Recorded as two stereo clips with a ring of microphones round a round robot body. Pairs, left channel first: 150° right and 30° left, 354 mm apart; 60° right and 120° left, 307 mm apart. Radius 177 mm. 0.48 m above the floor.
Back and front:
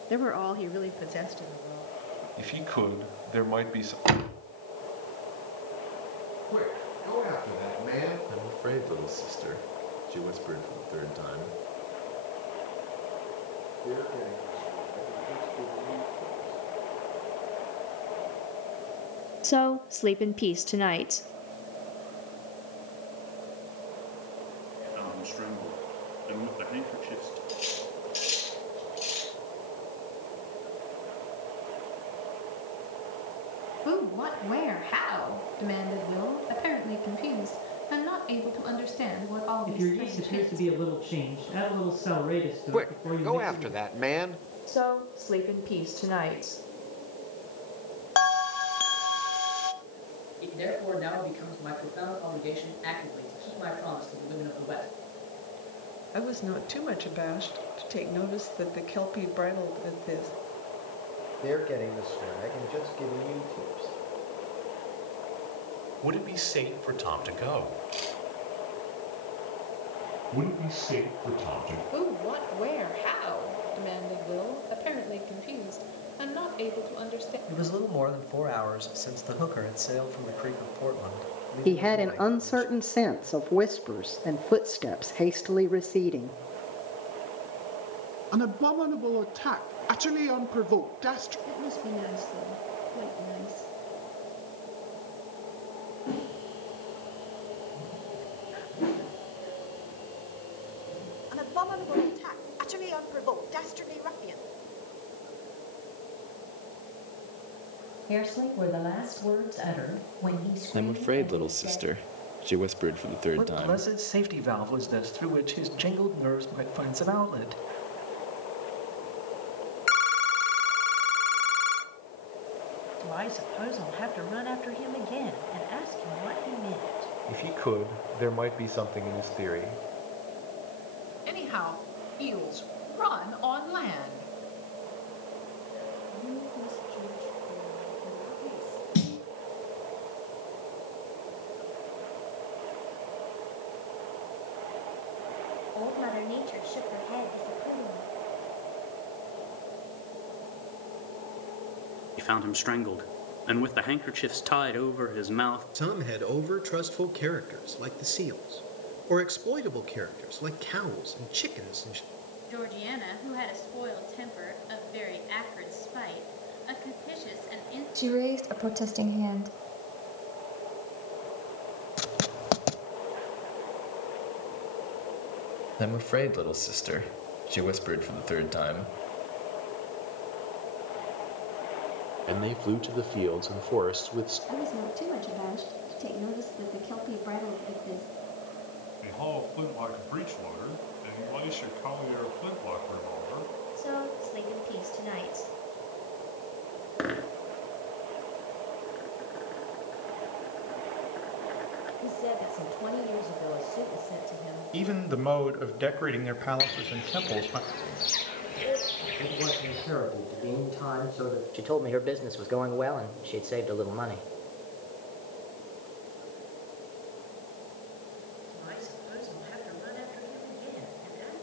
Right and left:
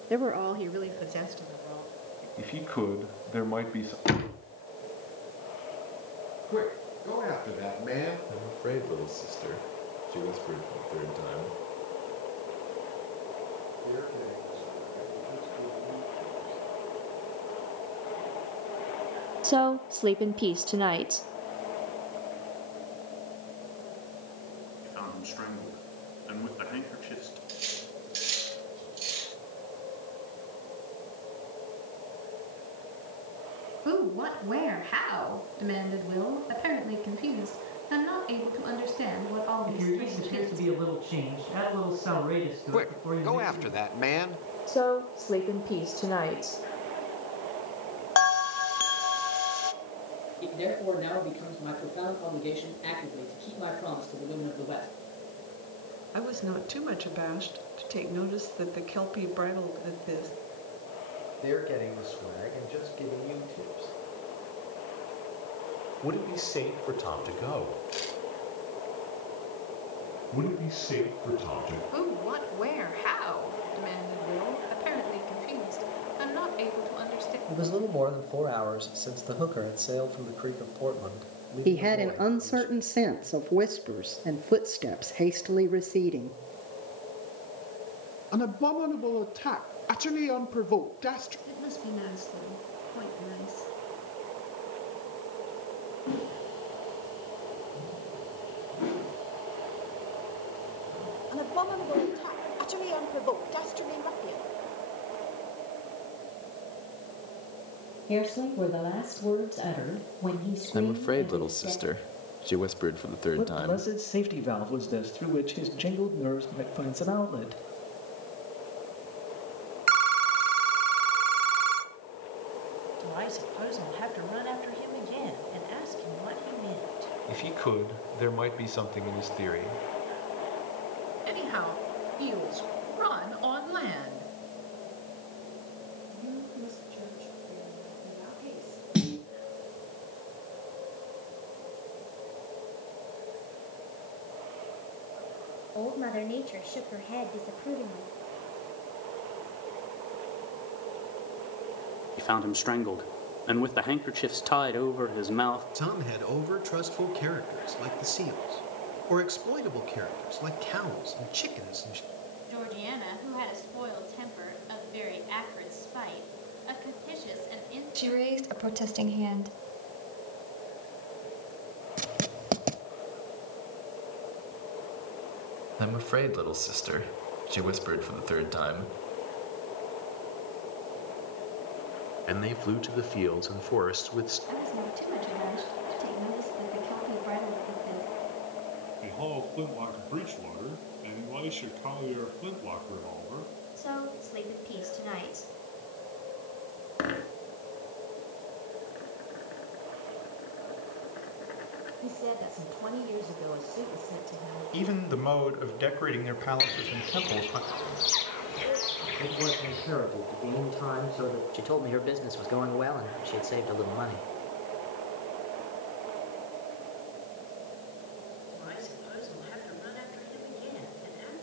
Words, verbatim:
They were all he really possessed in the world. If he could, there might be some... Quick, go after that man. I'm afraid, little sister, she whispered for the third time. So, sleep in peace tonight. Found him strangled, and with the handkerchiefs. Who, what, where, how? Demanded Will, apparently confused and not able to understand what all these things meant. If your yeast appears to be a little changed, add a little saleratus to it before you go after that man. So, sleep in peace tonight. It therefore now becomes my profound obligation actively to keep my promise to the women of the West. I was not too much abashed to take notice that the Kelpie bridled at this. They're getting the swag and just giving you tips. Would it be safe for Tom to go? Would it be safe for Tom to go? Who, what, where, how? Demanded Will, apparently confused and not able to understand. It was a little more than four hours since the hooker had sailed from the creek of Portland. He had an uncertain sense of whispers and footsteps hastily receding. An abominable attack, utterly unprovoked, dastardly. It must be nice, though. Quite nice. An abominable attack, utterly unprovoked, dastardly ruffian. Scarcely were the last words uttered when he screamed. I'm afraid, little sister, she whispered for the third what time. What blessed safety valve was this through which his jangled nerves might find some outlet? I suppose I'll have to run after him again and ask him what he meant. If he could, there might be something in his theory. Anyhow, eels run on land. Old Mother Nature shook her head disapprovingly. He found him strangled, and with the handkerchiefs tied over his mouth. Some had over-trustful characters, like the seals, or exploitable characters, like cows and chickens and sh- Georgiana, who had a spoiled temper, a very acrid spite, a capricious and in- She raised a protesting hand. I'm afraid, little sister, she whispered for the third time. And they flew to the fields and forests with... I was not too much abashed to take notice that the Kelpie bridled at this. A hollow flintlock breechloader, and Elisha Collier flintlock revolver. So, sleep in peace tonight. He said that some twenty years ago a suit was sent to him. Even the mode of decorating their palaces and temples... It was imperative to gain time so that... She told me her business was going well and she had saved a little money. I suppose I'll have to run after him again and ask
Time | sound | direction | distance
0.1 | a woman speaking | 155° right | 0.8 m
2.4 | a man speaking | 25° left | 1.8 m
4.0 | a door slam | 5° left | 1.7 m
6.5 | a man speaking | 115° right | 5.5 m
8.3 | a man speaking | 5° right | 1.9 m
13.8 | a man speaking | 145° left | 8.5 m
19.4 | a woman speaking | 170° left | 0.7 m
24.8 | a man speaking | 40° right | 5.5 m
27.5 | cutlery clinking | 140° left | 6.5 m
33.9 | a woman speaking | 165° left | 3.5 m
39.7 | a man speaking | 140° left | 4.5 m
42.7 | a man speaking | 55° right | 1.0 m
44.7 | a woman speaking | 140° right | 2.0 m
48.2 | a bell | 100° right | 1.3 m
50.4 | a man speaking | 130° right | 7 m
56.1 | a woman speaking | 150° left | 2.5 m
61.4 | a man speaking | 65° right | 3 m
66.0 | a man speaking | 20° left | 2.5 m
67.9 | a camera shutter | 40° right | 8 m
70.3 | a man speaking | 15° right | 4 m
71.9 | a woman speaking | 80° right | 2.5 m
77.5 | a man speaking | 165° right | 3 m
81.7 | a woman speaking | 125° left | 1.0 m
88.3 | a woman speaking | 10° right | 1.1 m
91.5 | a woman speaking | 40° right | 6 m
96.1 | a whoosh | 85° right | 7.5 m
101.3 | a woman speaking | 130° right | 2.0 m
108.1 | a woman speaking | 130° right | 3.5 m
110.7 | a man speaking | 5° right | 0.7 m
113.4 | a man speaking | 10° left | 2 m
119.9 | a phone ringing | 150° left | 1.0 m
123.0 | a woman speaking | 125° left | 3 m
127.3 | a man speaking | 55° right | 2.5 m
131.3 | a woman speaking | 165° left | 2.5 m
136.0 | a woman speaking | 155° left | 9.5 m
138.9 | a snare drum | 155° right | 2.5 m
145.8 | a woman speaking | 120° right | 2 m
152.2 | a man speaking | 130° right | 1.3 m
155.8 | a man speaking | 85° left | 1.4 m
162.5 | a woman speaking | 150° left | 4 m
167.9 | a woman speaking | 110° left | 2.5 m
172.0 | writing | 175° right | 0.6 m
175.8 | a man speaking | 145° left | 2.5 m
182.3 | a man speaking | 40° right | 1.6 m
184.5 | a woman speaking | 130° left | 5.5 m
189.0 | a man speaking | 170° right | 3.5 m
193.8 | a woman speaking | 80° right | 3 m
197.0 | a dropped coin | 60° right | 2 m
202.0 | a woman speaking | 155° left | 1.8 m
204.7 | a man speaking | 60° right | 3 m
206.6 | footsteps | 110° right | 0.5 m
209.2 | a man speaking | 95° right | 5 m
211.5 | a man speaking | 55° right | 1.6 m
218.5 | a woman speaking | 35° right | 8 m